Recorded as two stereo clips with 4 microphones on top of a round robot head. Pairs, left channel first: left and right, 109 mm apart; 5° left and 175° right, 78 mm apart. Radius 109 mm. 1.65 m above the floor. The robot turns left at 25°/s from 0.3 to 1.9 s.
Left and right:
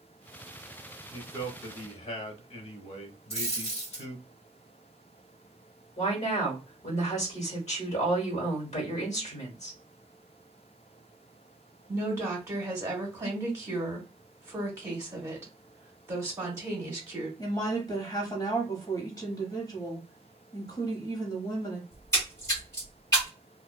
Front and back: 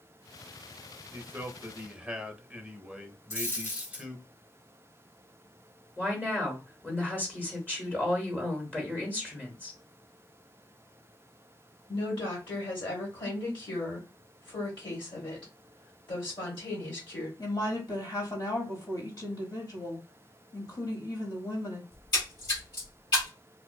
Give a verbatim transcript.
he felt that he had, anyway, made these two. Why now, when the Huskies have chewed all you own but your instruments? No doctor has ever claimed a cure for a case of it, though spontaneous cure. It might have been half an hour before each individual, including even the women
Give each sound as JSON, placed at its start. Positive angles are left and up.
{"t": 1.1, "sound": "a man speaking", "azimuth_deg": 130, "distance_m": 0.8}
{"t": 3.3, "sound": "a dropped coin", "azimuth_deg": 60, "distance_m": 1.9}
{"t": 6.0, "sound": "a woman speaking", "azimuth_deg": 75, "distance_m": 1.3}
{"t": 11.9, "sound": "a woman speaking", "azimuth_deg": -25, "distance_m": 1.3}
{"t": 17.4, "sound": "a woman speaking", "azimuth_deg": 35, "distance_m": 1.4}
{"t": 21.9, "sound": "a splash", "azimuth_deg": 30, "distance_m": 1.3}